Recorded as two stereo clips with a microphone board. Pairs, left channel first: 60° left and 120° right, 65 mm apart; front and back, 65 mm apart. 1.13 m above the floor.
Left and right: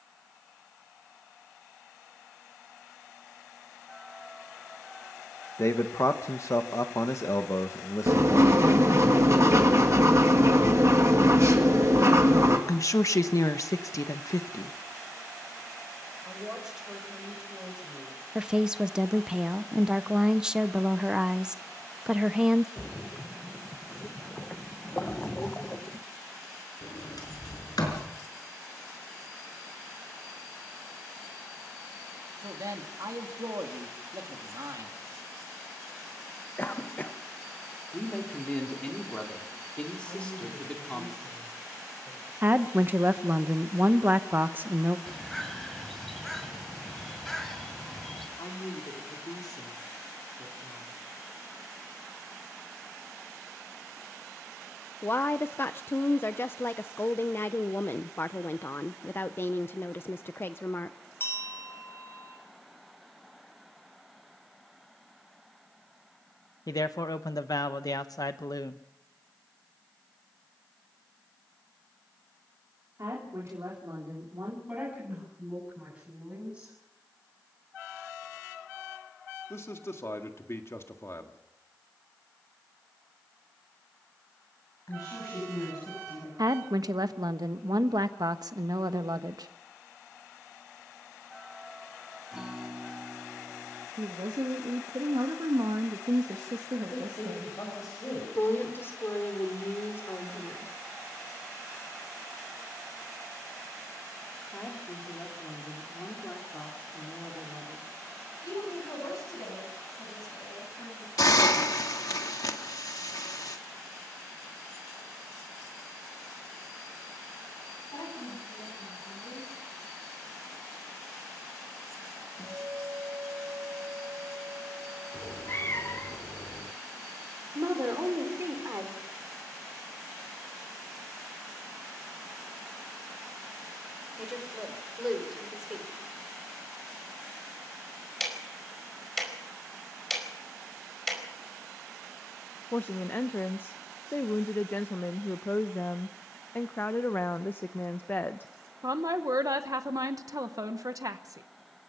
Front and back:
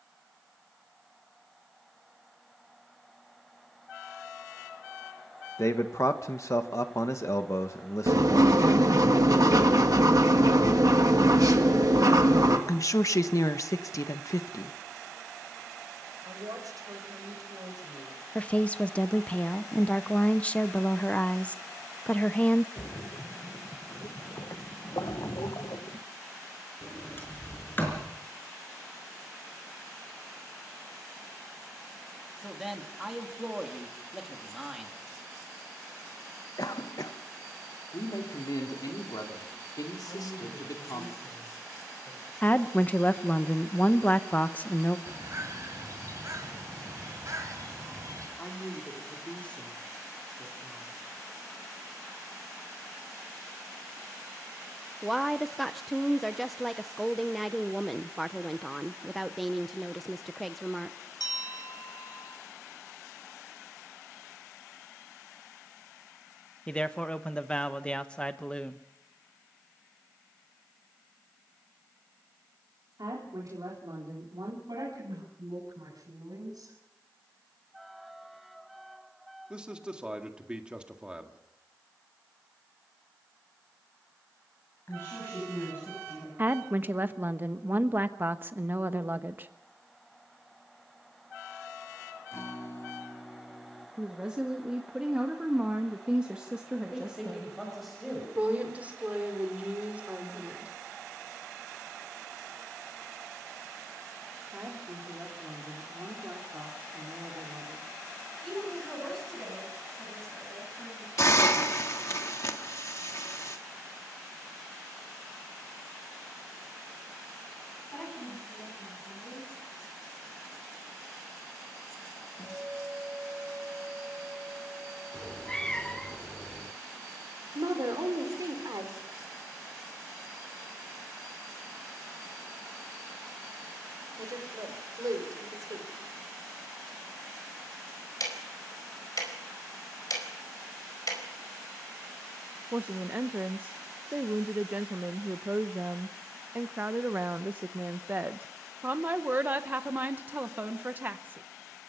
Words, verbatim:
David propped himself up on his elbows and listened. I'm sure she's nearer sixty than fifty. I watched her turning towards me. Her face was deadly pale, and dark lines showed below her eyes, but her hand... So then, I implore you, let her be mine. We may commend any brother, any sister to become... Had, when she left London, one black box and no... I knew that it could be so, but not. Why, the Scotch tunes are just like a scolding, nagging woman, Bartle went on, without deigning to notice Mister Craig's remark. He therefore opened the valve of the outside balloon. Had, when she left London, one... But I could not milk my feelings. This is decided to be justifiable. Had, when she left London, one black box and no other luggage. She was resolutely putting out of her mind the things her sister had just said. Buoyant display in the news argument. Had, when she left London, one black box and no other luggage. You will make her worse today, said Mister Eyre, turning. But I could not milk my feelings. Mother, only think, I... Major Flint flew to his feet. Forcing an entrance, they wounded a gentleman who opposed them and crowded around the sick man's bed. Upon my word, I've half a mind to telephone for a taxi.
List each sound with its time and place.
5.6 s a man speaking: 30° left, 1.4 m
8.1 s writing: 160° right, 1.6 m
12.7 s a woman speaking: 30° left, 1.0 m
16.2 s a woman speaking: 160° left, 5.5 m
18.4 s a woman speaking: 50° right, 0.6 m
22.8 s a splash: 5° right, 0.8 m
26.8 s a sliding door: 55° left, 5 m
32.4 s a man speaking: 95° right, 2.5 m
36.6 s a cough: straight ahead, 1.1 m
37.9 s a man speaking: 15° right, 3.5 m
40.0 s a woman speaking: 45° left, 5 m
42.4 s a woman speaking: 65° right, 0.9 m
45.1 s a bird: 145° left, 2.5 m
48.4 s a woman speaking: 70° left, 3.5 m
55.0 s a woman speaking: 90° left, 0.5 m
61.2 s a bell: 5° left, 5 m
66.7 s a man speaking: 70° left, 0.8 m
73.0 s a woman speaking: 160° right, 3.5 m
74.7 s a woman speaking: 170° left, 7.5 m
79.5 s a man speaking: 105° left, 1.8 m
84.9 s a woman speaking: 50° left, 8 m
86.4 s a woman speaking: 120° right, 1.1 m
92.3 s a guitar: 40° right, 2.5 m
94.0 s a woman speaking: 105° right, 1.4 m
96.8 s a man speaking: 90° left, 6 m
98.3 s a woman speaking: 110° left, 3.5 m
104.5 s a woman speaking: 120° left, 3 m
108.4 s a woman speaking: 85° left, 8 m
111.2 s a hiss: 40° left, 1.6 m
117.9 s a woman speaking: 70° left, 9.5 m
122.4 s a guitar: 5° left, 8 m
125.1 s a cat meowing: 70° left, 0.9 m
127.5 s a woman speaking: 165° right, 3.5 m
134.2 s a woman speaking: 160° left, 4 m
138.2 s ticking: 30° right, 4.5 m
142.7 s a woman speaking: 120° left, 0.5 m
148.8 s a woman speaking: 125° right, 1.0 m